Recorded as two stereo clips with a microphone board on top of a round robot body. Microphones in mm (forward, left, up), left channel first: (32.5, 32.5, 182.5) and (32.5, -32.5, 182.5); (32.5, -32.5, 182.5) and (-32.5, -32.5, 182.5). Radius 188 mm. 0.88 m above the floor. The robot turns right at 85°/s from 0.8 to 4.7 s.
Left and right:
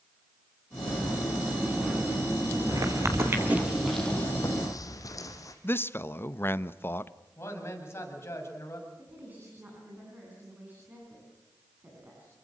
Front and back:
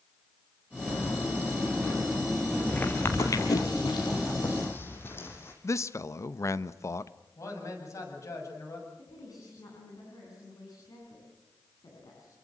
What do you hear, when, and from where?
2.7 s footsteps: 65° right, 1.2 m; by 5.5 s 55° left, 3 m
5.6 s a man speaking: 35° left, 1.2 m
7.4 s a man speaking: 40° left, 7.5 m
9.0 s a woman speaking: 25° right, 9.5 m